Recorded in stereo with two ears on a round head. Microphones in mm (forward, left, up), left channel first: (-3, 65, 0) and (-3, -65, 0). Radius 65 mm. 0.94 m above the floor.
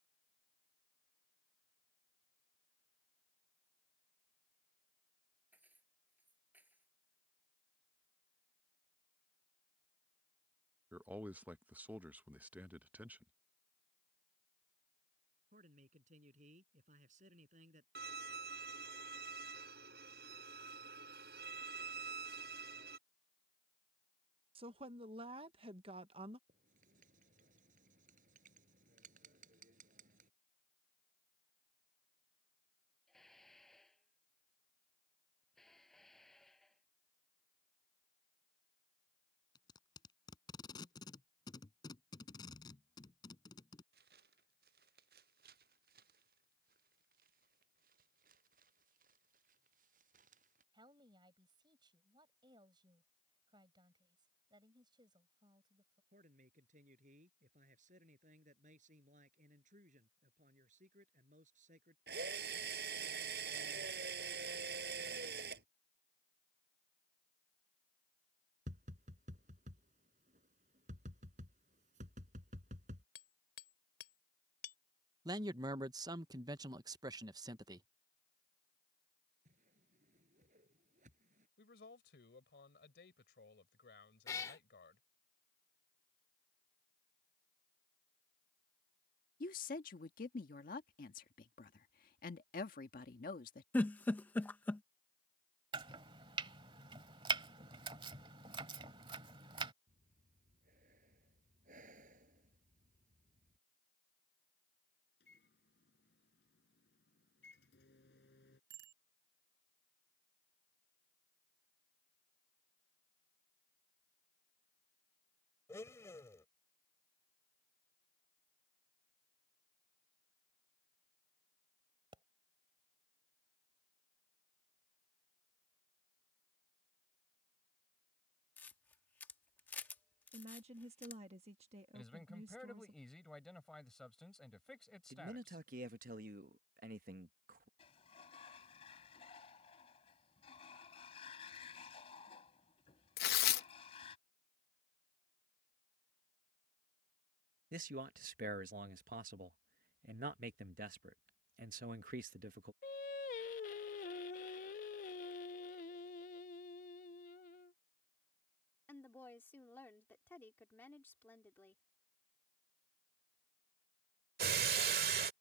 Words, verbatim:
You're always like the soldiers when they stand at attention. Pardon me, continued he, if I have said anything that... So when the lad had got on the... Tell me, I beseech you, what ails you? Cried Dantes, letting his chisel fall to the floor. Pardon me, continued he, if I have said anything that may seem like an intrusion upon your secret and most sacred... Lanyard murmured some conventional expression of sympathy. We resolved, too, upon a day patrol of the grounds and a night guard. You said you would give me your luck, answered Big Brother, and everybody knows that... Imagine his delight as each day opened. It has been comparatively easy to identify the substance and to fix its status. Did Minotaki ever tell you anything cool? This you ought to spare as long as possible, and not make them desperate, and so increase the difficulty. And the boys soon learned that Teddy could manage splendidly.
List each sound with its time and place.
5.5 s keys jangling: 10° right (ahead or behind)
10.9 s a man speaking: 10° right (ahead or behind)
15.5 s a man speaking: 55° right (ahead or behind)
17.9 s a violin: 80° right
24.6 s a woman speaking: 40° right (ahead or behind)
26.5 s writing: 60° right (ahead or behind)
33.1 s dishes clattering: 5° left (ahead or behind)
39.5 s tape being pulled: 30° left (ahead or behind)
43.9 s footsteps: 75° right (ahead or behind); by 50.6 s 60° right (ahead or behind)
50.7 s a woman speaking: 30° right (ahead or behind)
56.1 s a man speaking: 55° right (ahead or behind)
62.1 s a drill: 80° right
68.7 s tapping: 55° right (ahead or behind)
73.2 s hammering: 70° left (ahead or behind)
75.2 s a man speaking: 25° right (ahead or behind)
79.5 s a whoosh: 55° right (ahead or behind)
81.6 s a man speaking: 80° left
84.3 s a cat meowing: 20° left (ahead or behind)
89.4 s a woman speaking: 65° left (ahead or behind)
93.7 s a giggle: 10° left (ahead or behind)
95.7 s chopping: 35° right (ahead or behind)
99.9 s breathing: 60° right (ahead or behind)
105.2 s a microwave: 85° left
108.7 s a bicycle bell: 70° right (ahead or behind)
115.7 s a blender: 20° left (ahead or behind)
122.1 s a pop: 35° right (ahead or behind)
128.6 s a camera shutter: 10° left (ahead or behind)
130.3 s a woman speaking: 45° right (ahead or behind)
131.9 s a man speaking: 5° left (ahead or behind)
135.1 s a man speaking: 65° right (ahead or behind)
137.8 s a sliding door: 40° left (ahead or behind)
143.2 s tearing paper: 75° left (ahead or behind)
147.7 s a man speaking: 60° right (ahead or behind)
152.8 s singing: 60° left (ahead or behind)
158.9 s a woman speaking: 15° left (ahead or behind)
164.4 s breaking glass: 75° right (ahead or behind)